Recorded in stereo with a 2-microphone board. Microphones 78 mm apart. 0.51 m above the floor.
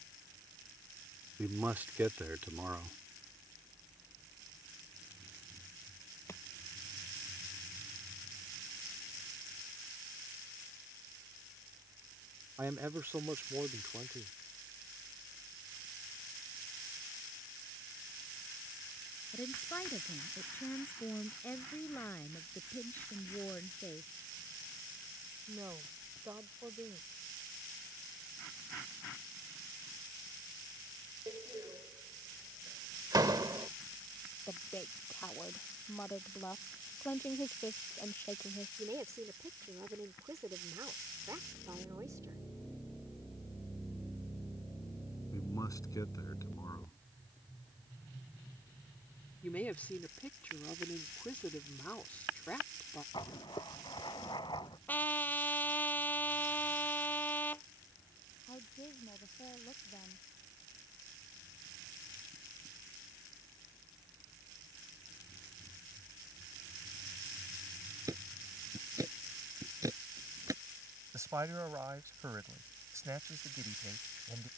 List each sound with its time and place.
1.4 s a man speaking: 25° right (ahead or behind)
6.3 s chopping: 35° left (ahead or behind)
12.6 s a man speaking: 30° right (ahead or behind)
19.3 s a woman speaking: 25° left (ahead or behind)
25.5 s a woman speaking: 40° right (ahead or behind)
31.3 s a door slam: 55° right (ahead or behind)
34.5 s a woman speaking: 25° left (ahead or behind)
38.8 s a woman speaking: 45° right (ahead or behind)
45.3 s a man speaking: 50° left (ahead or behind)
49.4 s a woman speaking: 20° left (ahead or behind)
53.1 s writing: 80° left
54.9 s a trumpet: 25° left (ahead or behind)
58.5 s a woman speaking: 65° left (ahead or behind)
68.1 s ticking: 50° right (ahead or behind)
71.1 s a man speaking: 40° right (ahead or behind)